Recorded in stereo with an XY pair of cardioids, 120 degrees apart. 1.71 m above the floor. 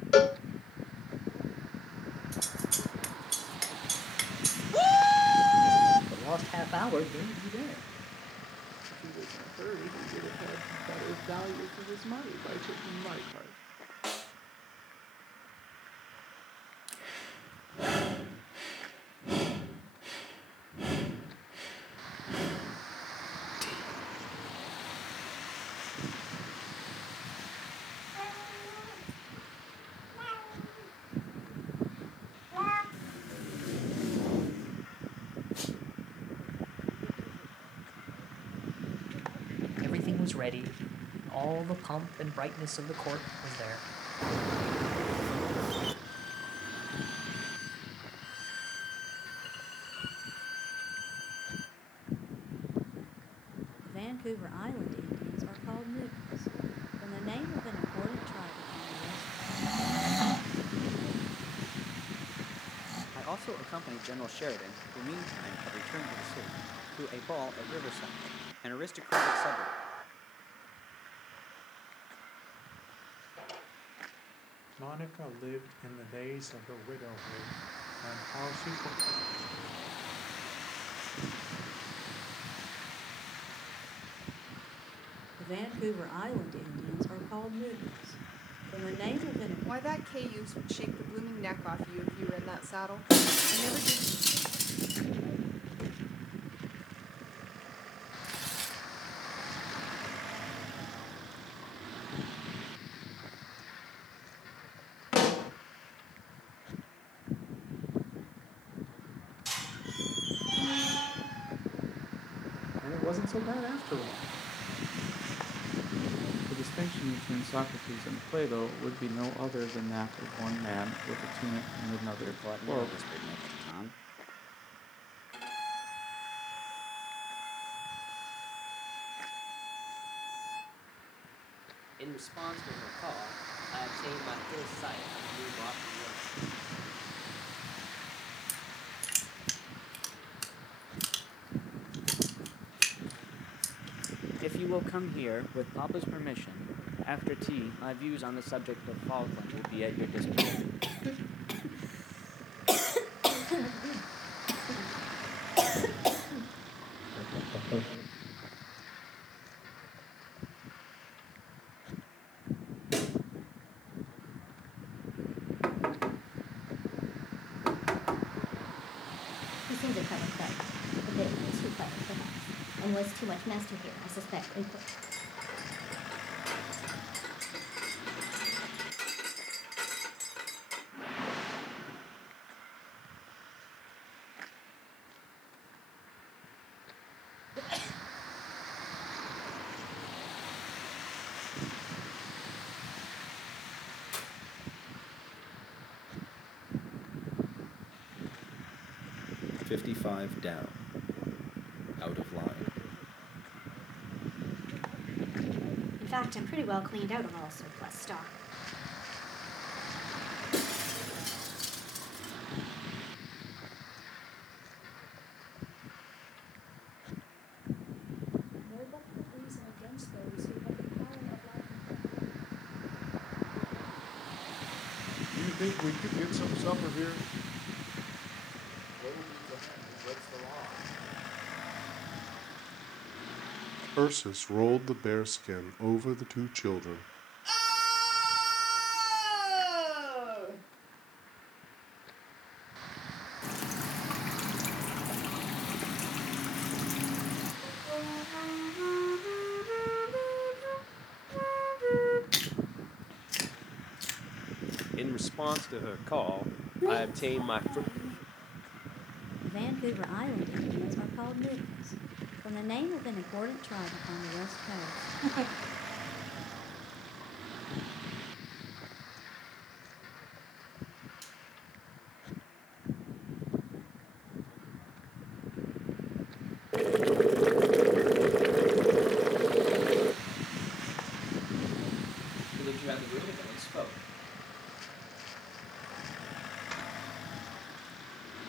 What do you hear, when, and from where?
0.1 s a cowbell: 55° left, 0.9 m
2.3 s scissors: 20° right, 1.8 m
4.7 s a shout: 10° left, 1.0 m
6.1 s a man speaking: 5° left, 2 m
8.9 s a woman speaking: 50° right, 0.9 m
14.0 s a snare drum: straight ahead, 1.4 m
16.9 s breathing: 10° right, 1.7 m
23.6 s whispering: 25° left, 1.6 m
28.1 s a cat meowing: straight ahead, 4.5 m
32.9 s tape being pulled: 65° left, 5 m
39.8 s a man speaking: 55° right, 1.2 m
44.2 s a bird: 20° right, 0.6 m
46.0 s a violin: 30° left, 8.5 m
53.9 s a woman speaking: 10° left, 1.2 m
59.4 s snoring: straight ahead, 1.1 m
63.1 s a man speaking: 15° left, 0.5 m
69.1 s a clap: 25° right, 1.4 m
73.4 s a drawer: 25° left, 7.5 m
74.8 s a man speaking: 20° left, 2 m
79.0 s a bell: 5° right, 1.2 m
85.4 s a woman speaking: 20° right, 2 m
89.7 s a woman speaking: 5° right, 1.7 m
93.1 s breaking glass: 10° left, 2.5 m
95.8 s a thud: 20° left, 3 m
98.2 s tearing paper: 25° right, 1.6 m
105.1 s a pop: 70° left, 2 m
109.5 s a squeak: straight ahead, 5.5 m
112.8 s a man speaking: 5° right, 2.5 m
116.5 s a man speaking: 5° left, 0.8 m
122.2 s a man speaking: 10° left, 0.9 m
125.3 s a violin: 5° left, 6 m
132.0 s a man speaking: 10° right, 2.5 m
138.5 s crushing: 15° right, 1.9 m
144.4 s a man speaking: 65° left, 0.5 m
150.4 s a cough: 10° left, 2 m
157.2 s laughter: 25° left, 1.2 m
162.9 s a pop: straight ahead, 5 m
165.6 s knocking: 15° right, 1.3 m
169.7 s a woman speaking: 50° left, 3 m
174.9 s cutlery clinking: 20° left, 4 m
180.9 s a whoosh: 5° left, 0.9 m
187.6 s a sneeze: 5° left, 2.5 m
194.1 s breaking glass: 65° left, 3.5 m
199.7 s a man speaking: 35° left, 1.2 m
206.0 s a woman speaking: 15° right, 2.5 m
210.5 s breaking glass: 25° left, 7.5 m
218.6 s a woman speaking: 25° left, 7 m
225.3 s a man speaking: 25° left, 1.6 m
229.0 s a man speaking: 45° left, 6.5 m
234.0 s a man speaking: 60° right, 0.7 m
237.4 s a scream: 30° right, 5 m
243.4 s dripping: 35° left, 1.4 m
247.6 s a flute: 15° right, 1.0 m
252.3 s chewing: 45° left, 1.9 m
255.0 s a man speaking: 20° left, 0.8 m
256.8 s a child speaking: 30° left, 1.6 m
259.4 s a woman speaking: 55° left, 1.2 m
265.2 s a giggle: 55° right, 1.2 m
271.2 s frying: 30° right, 3.5 m
276.7 s boiling: 5° right, 0.7 m
282.6 s a man speaking: 35° left, 4.5 m
286.7 s snoring: 5° right, 3.5 m